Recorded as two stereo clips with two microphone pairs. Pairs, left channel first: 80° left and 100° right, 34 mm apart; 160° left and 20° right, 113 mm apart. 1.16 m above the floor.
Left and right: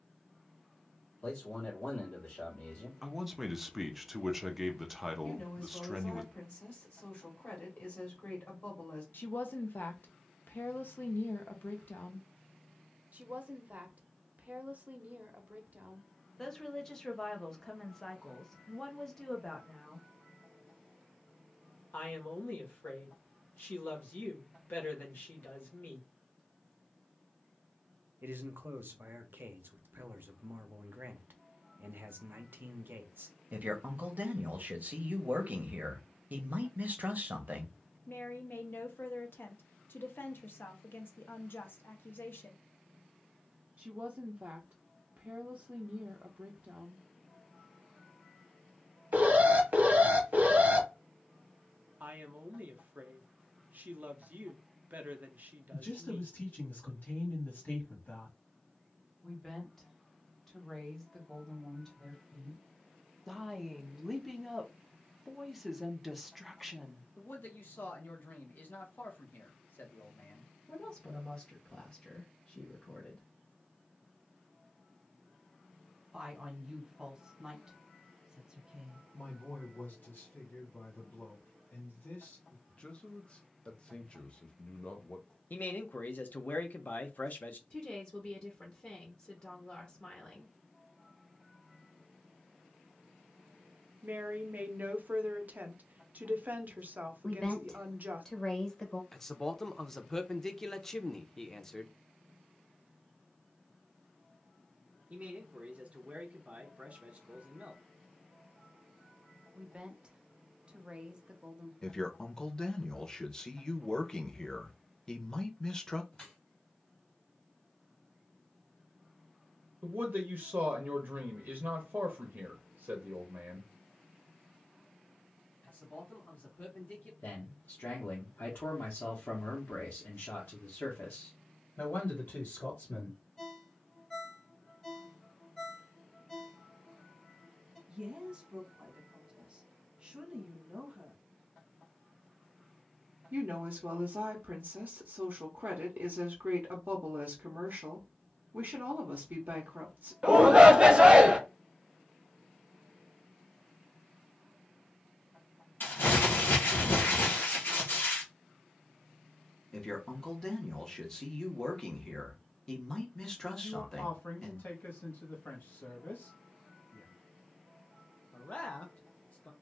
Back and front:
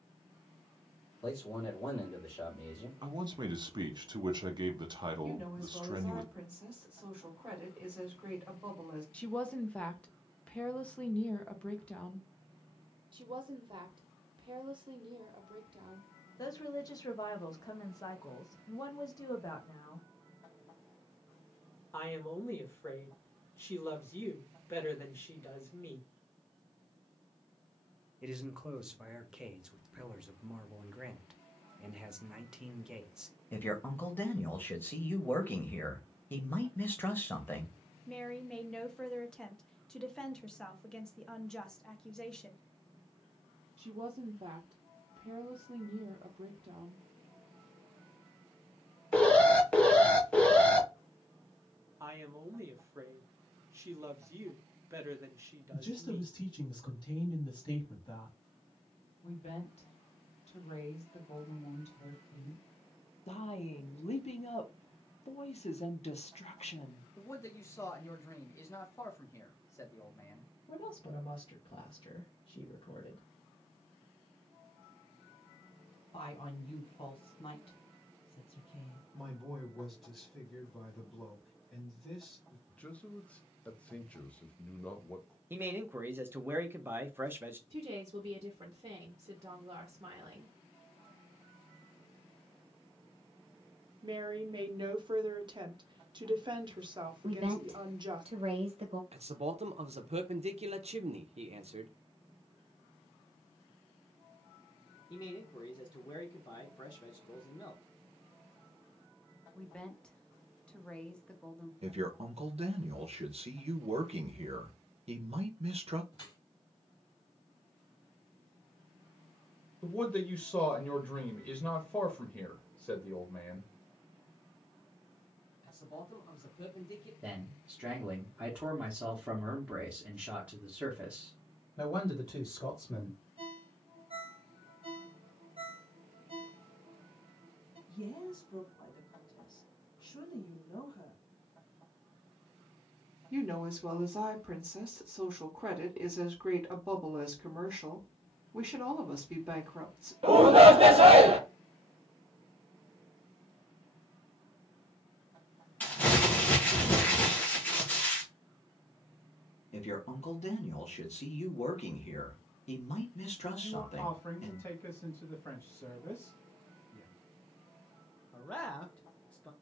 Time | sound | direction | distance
1.2 | a man speaking | 115° left | 1.3 m
3.0 | a man speaking | 20° right | 0.5 m
5.2 | a woman speaking | 60° left | 1.2 m
9.1 | a woman speaking | 85° left | 0.6 m
13.1 | a woman speaking | 60° right | 0.8 m
16.4 | a woman speaking | 150° left | 0.7 m
21.9 | a woman speaking | 95° left | 1.2 m
28.2 | a man speaking | 105° right | 0.7 m
33.5 | a man speaking | 130° right | 0.8 m
38.1 | a woman speaking | 80° left | 0.8 m
43.8 | a woman speaking | 60° right | 0.5 m
49.1 | an alarm | 125° right | 0.9 m
52.0 | a woman speaking | 85° right | 0.6 m
55.7 | a woman speaking | 115° left | 1.7 m
59.2 | a woman speaking | 160° left | 1.3 m
63.3 | a woman speaking | 175° left | 0.8 m
67.2 | a man speaking | 100° left | 1.0 m
70.7 | a woman speaking | 140° left | 0.9 m
76.1 | a woman speaking | 175° right | 1.5 m
79.1 | a man speaking | 75° left | 1.3 m
82.7 | a man speaking | 100° left | 0.7 m
85.5 | a man speaking | 55° left | 0.6 m
87.7 | a woman speaking | 35° left | 0.9 m
94.0 | a woman speaking | 65° right | 0.7 m
97.2 | a woman speaking | 10° left | 0.8 m
99.1 | a man speaking | straight ahead | 0.5 m
105.1 | a man speaking | 155° right | 0.7 m
109.5 | a woman speaking | 130° right | 0.6 m
111.8 | a man speaking | 10° left | 0.7 m
116.1 | dripping | 135° left | 1.3 m
119.8 | a man speaking | 125° right | 0.7 m
125.6 | a man speaking | 115° left | 1.7 m
127.2 | a man speaking | 60° left | 0.9 m
131.8 | a man speaking | 110° left | 1.6 m
133.4 | a ringtone | straight ahead | 0.8 m
137.9 | a woman speaking | 155° right | 1.2 m
143.3 | a woman speaking | 100° right | 0.7 m
150.2 | a shout | 40° right | 0.7 m
155.8 | crumpling | 90° left | 1.0 m
159.7 | a man speaking | 155° left | 1.0 m
163.6 | a man speaking | 95° left | 1.3 m
168.3 | a man speaking | 95° left | 0.5 m